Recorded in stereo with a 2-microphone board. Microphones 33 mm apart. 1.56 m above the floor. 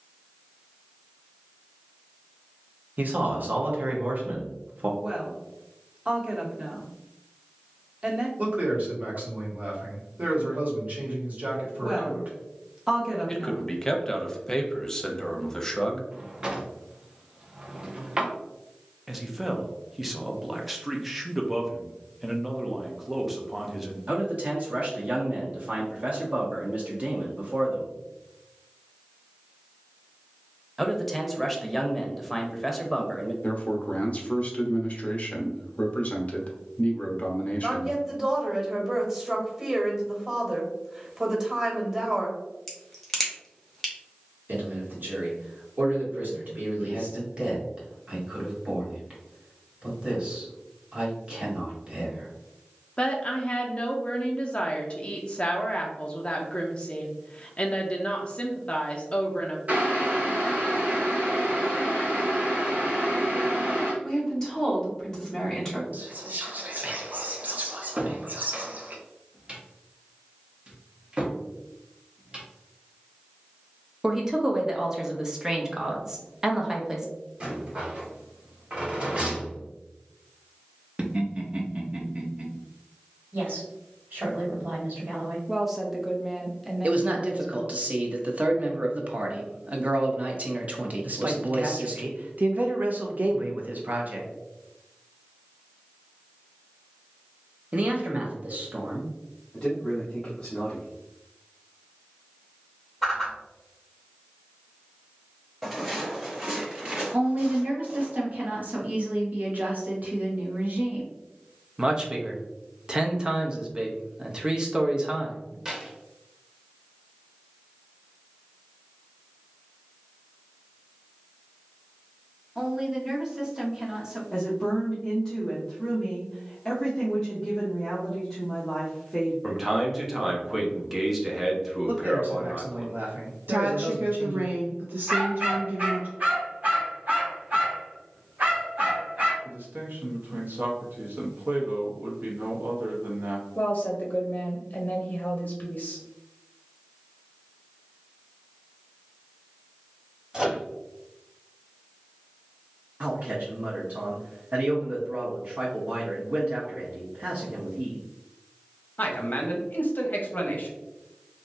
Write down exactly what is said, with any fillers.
He saw a solitary horseman fall. Well, I'll get up now. And then "Look there," said Maximilian, laughing. "There's her husband changing his jacket for a Well, coat." I'll get up It couldn't now. be kept out of the papers, said Durham with a shrug. As he fell, he saw a black streak shoot above him, and another line close upon his... Out of the tents rushed the young men to find Professor Bumper and Mister Damon before them. Out of the tents rushed the young men to find Professor Bumper and... Therefore, Grant's first administration represented Negro domination. Not yet the daughter at her birth struck fear into the father, for the time and dower. Gentlemen of the jury, order the prisoner to be released. Had the dead, I could have borne it, but this I cannot bear. But I had no burning desire to eat sour apples without grimacing, and I did not sympathize over and above. We have been told, Princess Mary interrupts. For he took away the altars of the strange gods and the high places. Yes, shortly replied Mister Galloway. Well said the good man. And then it was not difficult to see that the third member of the party, a girl of nineteen or twenty, despite the boy's catastrophe, the inventor wrestled gamely with his project. In the aftermath of this storm, I didn't really think it was naughty. Only the nervous system cannot so easily be adjusted to the new regime. Much bigger. Ten times as big, and three stories high. Only the nervous system cannot so... As it burned into and through me, everything which had given reality to my life faded. From time to time, Quentin gazed ahead through Look a pair there, of Maximilian, laughing. Dad, check out the rain, at the same time giving it... The distinction between Socrates and Plato would be no other than that. Well said the good man, and then he held his peace. I'll catch him, muttered Tom, and he opened the throttle a trifle wider and went after Andy, passing him with ease. I demand an instant explanation.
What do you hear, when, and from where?
3.0 s a man speaking: 65° right (ahead or behind), 0.9 m
5.0 s a woman speaking: 30° right (ahead or behind), 1.0 m
8.4 s a man speaking: 50° right (ahead or behind), 1.4 m
11.8 s a woman speaking: 15° right (ahead or behind), 1.1 m
13.3 s a man speaking: 20° left (ahead or behind), 0.7 m
16.1 s a drawer: 25° right (ahead or behind), 0.7 m
19.1 s a man speaking: 5° right (ahead or behind), 0.6 m
24.1 s a man speaking: 45° right (ahead or behind), 0.9 m
30.8 s a man speaking: 5° left (ahead or behind), 0.8 m
33.4 s a man speaking: 40° left (ahead or behind), 0.9 m
37.6 s a woman speaking: 15° right (ahead or behind), 1.2 m
42.7 s a crack: 5° left (ahead or behind), 0.9 m
44.5 s a man speaking: 75° right (ahead or behind), 1.6 m
46.8 s a man speaking: 35° right (ahead or behind), 1.7 m
53.0 s a woman speaking: 30° left (ahead or behind), 0.5 m
59.7 s boiling: 55° right (ahead or behind), 1.2 m
64.0 s a woman speaking: 10° left (ahead or behind), 1.6 m
65.9 s whispering: 55° right (ahead or behind), 0.8 m
68.0 s a cupboard door: 30° right (ahead or behind), 1.0 m
74.0 s a woman speaking: 20° right (ahead or behind), 0.8 m
77.4 s a rattle: 35° right (ahead or behind), 1.6 m
81.0 s laughter: 35° right (ahead or behind), 0.9 m
83.3 s a woman speaking: 85° right, 1.8 m
85.5 s a woman speaking: 10° right (ahead or behind), 0.5 m
86.8 s a man speaking: 40° right (ahead or behind), 0.7 m
91.0 s a man speaking: 55° right (ahead or behind), 0.7 m
97.7 s a man speaking: 50° right (ahead or behind), 0.9 m
99.5 s a man speaking: 25° left (ahead or behind), 1.0 m
103.0 s a whoosh: 10° right (ahead or behind), 1.9 m
105.6 s footsteps: centre (ahead or behind), 1.6 m; by 108.1 s 40° right (ahead or behind), 2 m
107.1 s a woman speaking: 55° right (ahead or behind), 1.3 m
111.8 s a man speaking: 30° right (ahead or behind), 0.7 m
115.7 s keys jangling: 20° right (ahead or behind), 1.1 m
122.5 s a woman speaking: 25° right (ahead or behind), 1.3 m
124.3 s a woman speaking: 15° left (ahead or behind), 0.9 m
129.4 s a man speaking: 10° right (ahead or behind), 1.0 m
131.9 s a man speaking: 75° right (ahead or behind), 1.2 m
133.5 s a woman speaking: 75° right (ahead or behind), 0.5 m
135.1 s a dog barking: 50° right (ahead or behind), 1.7 m
139.4 s a man speaking: 65° right (ahead or behind), 0.8 m
143.6 s a woman speaking: 60° left (ahead or behind), 0.6 m
150.3 s a microwave: 25° right (ahead or behind), 1.7 m
153.0 s a man speaking: 75° right (ahead or behind), 0.9 m
159.0 s a man speaking: 60° left (ahead or behind), 0.9 m